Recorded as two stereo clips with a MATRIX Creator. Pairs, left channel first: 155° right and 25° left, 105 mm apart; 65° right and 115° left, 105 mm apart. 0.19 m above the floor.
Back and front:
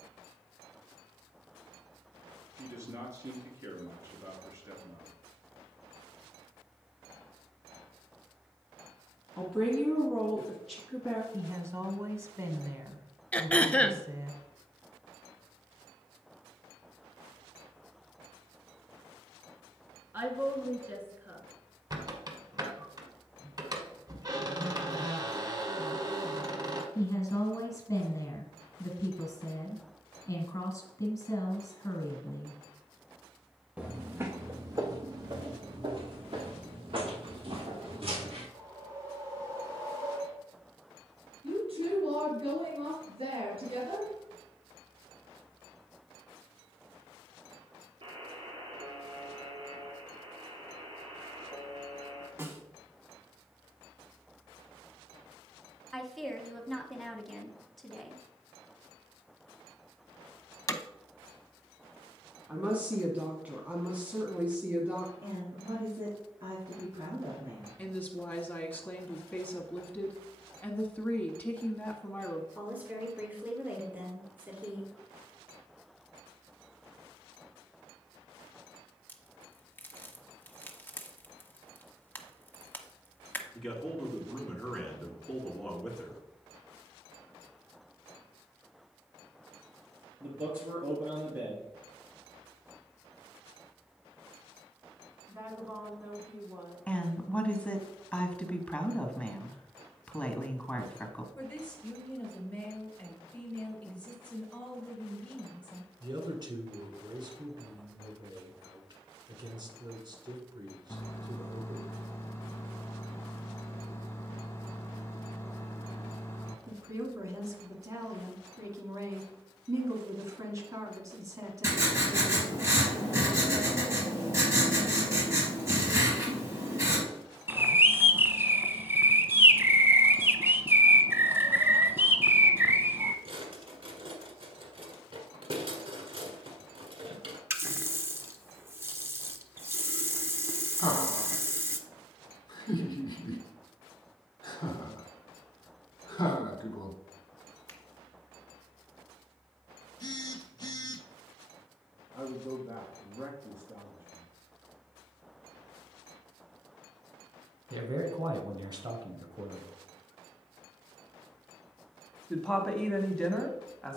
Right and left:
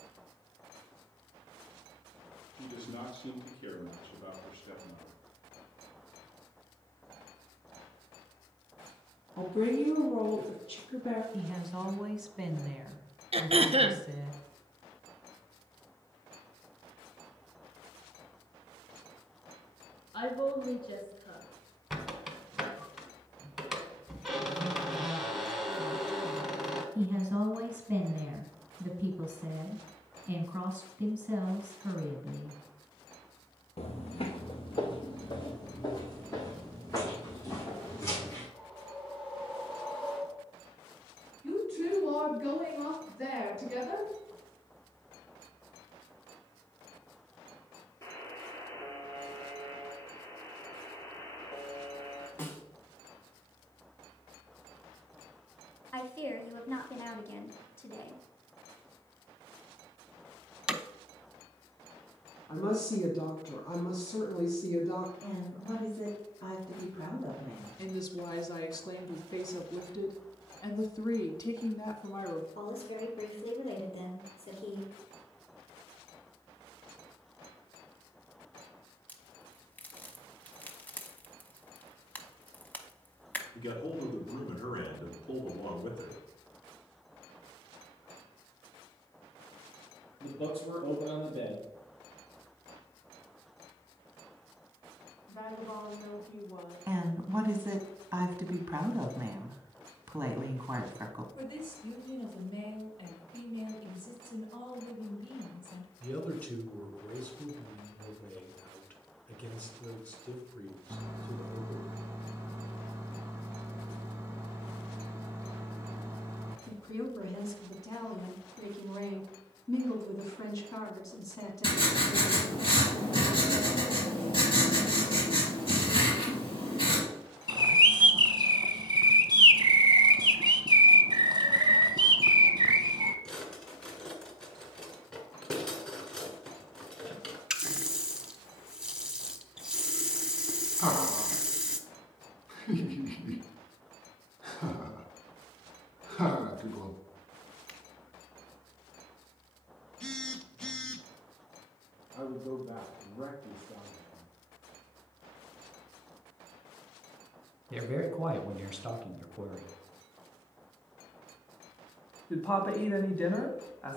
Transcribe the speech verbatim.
She does not seem to care much about her stepmother. I bring you a roll of chickaback. He has always been there, she said. I will meet Jessica. He has always been there, the people said, and crossed themselves hurriedly. You two are going off there together? I fear you have not been out again today. I must see a doctor. I must certainly see a doctor. And what is it I have to be proud of now? In this wise I exclaimed with face uplifted, and the three, taking that from Ira. All is very briefly related then, said he. He got hold of the broom at her end and pulled along with her. The books were open on the bed. Vagabond though he was. And what is it I have to be proud of, ma'am? Politely inquired Freckle. For this union of a male and female exists in all living beings. The other two were gracefully beating their way out against the stiff breeze to the river. The Creoperhesk battalion, breaking rank, mingled with the French guards and sat down. I would go back and reconcile with them. They're very quiet when you're stalking their quarry. Did Papa eat any dinner?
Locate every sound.
2.6 s a man speaking: 35° right, 2.5 m
9.4 s a woman speaking: 65° right, 1.8 m
11.3 s a woman speaking: 30° left, 1.0 m
13.3 s throat clearing: 125° left, 0.6 m
20.1 s a woman speaking: 45° right, 2 m
21.9 s a squeak: 25° left, 1.1 m
26.9 s a woman speaking: 175° left, 1.8 m
33.8 s footsteps: 55° right, 1.1 m; by 38.4 s 5° right, 4 m
38.5 s a whoosh: 30° right, 3.5 m
41.4 s a woman speaking: 20° left, 3.5 m
48.0 s a buzzer: 5° right, 1.7 m
52.4 s a snare drum: 20° right, 1.3 m
55.9 s a woman speaking: 70° right, 1.2 m
60.7 s hammering: 170° right, 0.6 m
62.5 s a woman speaking: 45° right, 1.3 m
65.2 s a woman speaking: 20° right, 3 m
67.8 s a woman speaking: 90° right, 1.4 m
72.5 s a woman speaking: 50° right, 3 m
79.1 s a crack: 115° right, 0.9 m
83.5 s a man speaking: 75° right, 2.5 m
90.2 s a man speaking: 40° right, 2.5 m
95.3 s a woman speaking: 35° right, 2.0 m
96.9 s a woman speaking: 150° left, 1.3 m
101.3 s a woman speaking: 85° right, 2.5 m
106.0 s a man speaking: 5° left, 1.8 m
110.9 s a microwave: 160° left, 1.1 m
116.7 s a woman speaking: 25° right, 1.7 m
121.6 s writing: 35° right, 4 m
127.5 s a bird: 85° left, 0.8 m
133.2 s a drawer: 15° left, 1.4 m
137.5 s a running tap: 40° left, 0.7 m
140.8 s laughter: 145° right, 1.5 m
147.7 s a finger snap: 125° right, 1.2 m
150.0 s a phone buzzing: 145° right, 1.0 m
152.1 s a man speaking: 40° right, 3 m
157.7 s a man speaking: 30° left, 1.4 m
162.3 s a woman speaking: 95° right, 1.0 m